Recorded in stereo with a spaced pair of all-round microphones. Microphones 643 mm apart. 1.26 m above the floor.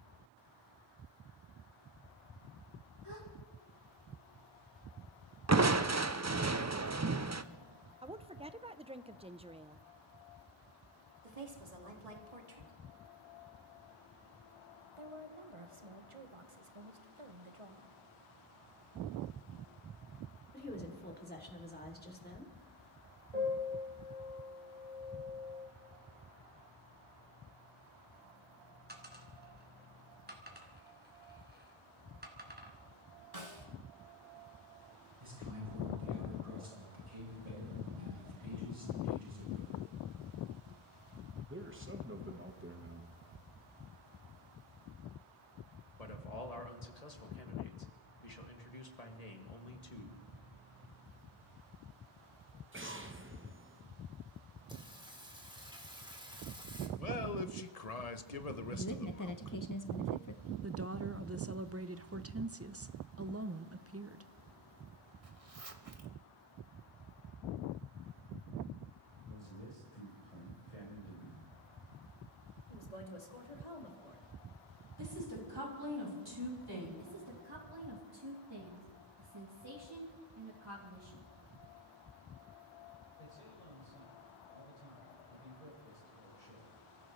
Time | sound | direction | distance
3.0 | a gasp | 35° left (ahead or behind) | 4.5 m
5.5 | crushing | 25° right (ahead or behind) | 0.6 m
8.0 | a woman speaking | 10° right (ahead or behind) | 0.6 m
11.2 | a woman speaking | 65° right (ahead or behind) | 2.5 m
15.0 | a woman speaking | 50° right (ahead or behind) | 1.5 m
20.5 | a woman speaking | 15° left (ahead or behind) | 3 m
23.3 | a piano | 60° left (ahead or behind) | 6.5 m
28.9 | a dropped coin | 15° right (ahead or behind) | 2.5 m
33.3 | a snare drum | 65° right (ahead or behind) | 2.5 m
35.2 | a man speaking | 50° right (ahead or behind) | 10 m
41.5 | a man speaking | 20° right (ahead or behind) | 1.3 m
46.0 | a man speaking | 75° left (ahead or behind) | 2.5 m
52.7 | an explosion | 20° right (ahead or behind) | 1.0 m
54.7 | singing | 5° right (ahead or behind) | 1.8 m
57.0 | a man speaking | 70° left (ahead or behind) | 1.1 m
58.7 | a woman speaking | 30° left (ahead or behind) | 1.0 m
60.6 | a woman speaking | 25° right (ahead or behind) | 0.7 m
65.2 | a zipper | 60° right (ahead or behind) | 1.3 m
69.3 | a man speaking | 60° left (ahead or behind) | 4.5 m
72.7 | a woman speaking | 85° left | 2.5 m
75.0 | a woman speaking | 35° right (ahead or behind) | 6.5 m
77.0 | a woman speaking | 40° right (ahead or behind) | 2.5 m
83.2 | a man speaking | 85° left | 7 m